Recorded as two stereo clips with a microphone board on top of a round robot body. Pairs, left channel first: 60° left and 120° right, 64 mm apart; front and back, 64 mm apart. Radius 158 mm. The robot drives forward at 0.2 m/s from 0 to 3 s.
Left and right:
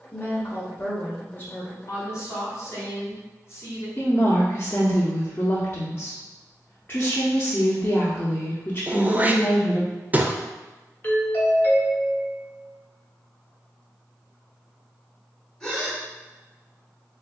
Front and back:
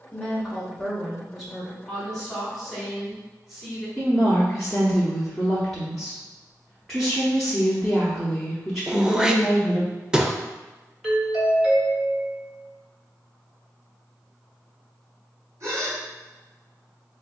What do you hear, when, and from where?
0.1 s a woman speaking: 70° left, 1.4 m; by 1.8 s 90° left, 1.4 m
1.9 s a woman speaking: 80° left, 1.8 m; by 3.9 s 90° left, 1.8 m
4.0 s a woman speaking: 80° left, 0.9 m
8.9 s throat clearing: 115° right, 0.6 m
11.0 s a doorbell: 95° left, 1.5 m
15.6 s a gasp: 140° left, 1.5 m